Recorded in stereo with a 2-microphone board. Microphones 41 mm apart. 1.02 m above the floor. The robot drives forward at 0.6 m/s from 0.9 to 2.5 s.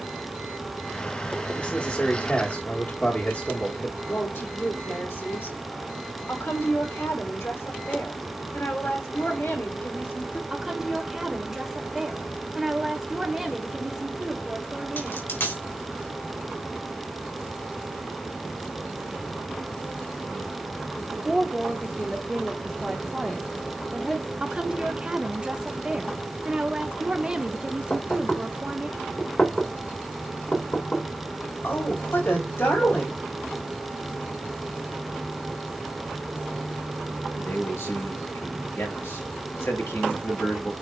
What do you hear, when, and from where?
1.6 s a man speaking: 30° left (ahead or behind), 1.9 m; by 3.9 s 40° left (ahead or behind), 1.5 m
4.0 s a woman speaking: 75° left (ahead or behind), 4 m
6.3 s a woman speaking: 80° left, 3.5 m
10.5 s a woman speaking: 5° right (ahead or behind), 2.5 m
15.0 s a dropped coin: 65° left (ahead or behind), 4 m
21.1 s a woman speaking: 15° left (ahead or behind), 3 m
24.4 s a woman speaking: 20° right (ahead or behind), 1.3 m
27.9 s knocking: 45° left (ahead or behind), 1.6 m
31.6 s a woman speaking: 80° left, 5 m
37.4 s a man speaking: 80° left, 5.5 m